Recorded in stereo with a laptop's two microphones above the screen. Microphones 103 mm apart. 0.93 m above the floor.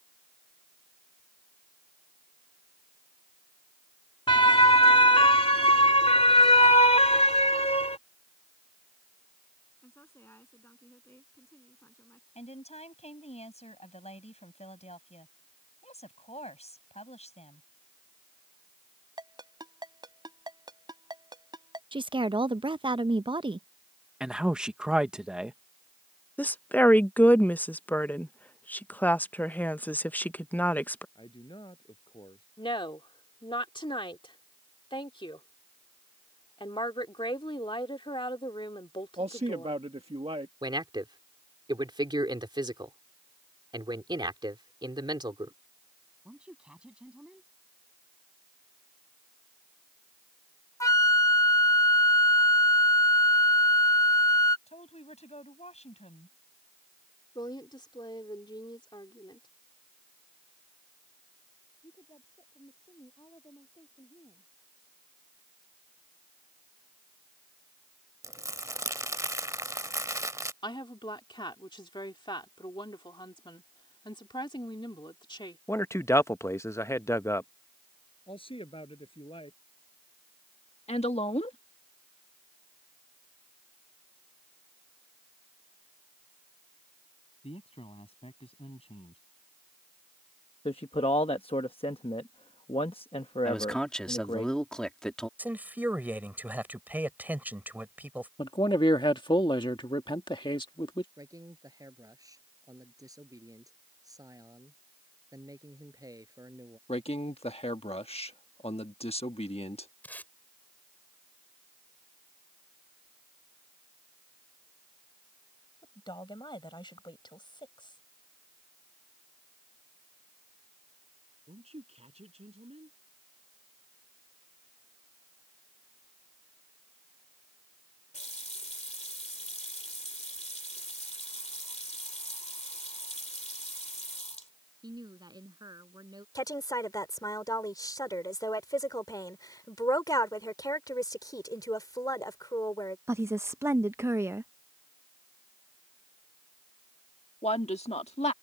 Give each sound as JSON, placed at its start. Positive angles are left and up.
{"t": 4.3, "sound": "a siren", "side_deg": 50}
{"t": 9.8, "sound": "a woman speaking", "side_deg": 20}
{"t": 12.3, "sound": "a woman speaking", "side_deg": 80}
{"t": 19.2, "sound": "a ringtone", "side_deg": -40}
{"t": 21.9, "sound": "a woman speaking", "side_deg": -50}
{"t": 24.2, "sound": "a man speaking", "side_deg": -10}
{"t": 26.4, "sound": "a woman speaking", "side_deg": 15}
{"t": 31.1, "sound": "a man speaking", "side_deg": 50}
{"t": 32.6, "sound": "a woman speaking", "side_deg": 50}
{"t": 39.2, "sound": "a man speaking", "side_deg": -65}
{"t": 40.6, "sound": "a man speaking", "side_deg": -40}
{"t": 46.2, "sound": "a woman speaking", "side_deg": -10}
{"t": 50.8, "sound": "a flute", "side_deg": 30}
{"t": 54.7, "sound": "a woman speaking", "side_deg": 80}
{"t": 57.4, "sound": "a woman speaking", "side_deg": 45}
{"t": 61.8, "sound": "a woman speaking", "side_deg": 40}
{"t": 68.2, "sound": "crumpling", "side_deg": -30}
{"t": 70.6, "sound": "a woman speaking", "side_deg": 45}
{"t": 75.7, "sound": "a man speaking", "side_deg": 25}
{"t": 78.3, "sound": "a man speaking", "side_deg": 55}
{"t": 80.9, "sound": "a woman speaking", "side_deg": 70}
{"t": 87.4, "sound": "a man speaking", "side_deg": 65}
{"t": 90.7, "sound": "a man speaking", "side_deg": 60}
{"t": 93.5, "sound": "a man speaking", "side_deg": 5}
{"t": 95.4, "sound": "a man speaking", "side_deg": -15}
{"t": 98.4, "sound": "a man speaking", "side_deg": 45}
{"t": 101.2, "sound": "a man speaking", "side_deg": -30}
{"t": 106.9, "sound": "a man speaking", "side_deg": 65}
{"t": 110.0, "sound": "tape being pulled", "side_deg": 15}
{"t": 115.8, "sound": "a woman speaking", "side_deg": 45}
{"t": 121.5, "sound": "a woman speaking", "side_deg": -70}
{"t": 128.1, "sound": "a running tap", "side_deg": 85}
{"t": 134.8, "sound": "a woman speaking", "side_deg": -40}
{"t": 136.3, "sound": "a woman speaking", "side_deg": 35}
{"t": 143.1, "sound": "a woman speaking", "side_deg": -25}
{"t": 147.4, "sound": "a woman speaking", "side_deg": 75}